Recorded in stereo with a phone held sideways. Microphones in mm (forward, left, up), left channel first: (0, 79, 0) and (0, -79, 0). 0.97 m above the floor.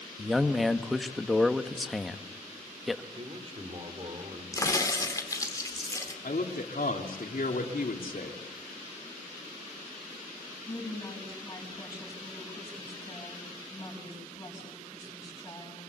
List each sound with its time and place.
0.2 s a man speaking: centre (ahead or behind), 1.1 m
3.1 s a man speaking: 40° right (ahead or behind), 3 m
4.5 s a crack: 25° left (ahead or behind), 2.5 m
6.2 s a man speaking: 75° left (ahead or behind), 3 m
10.7 s a woman speaking: 25° left (ahead or behind), 8 m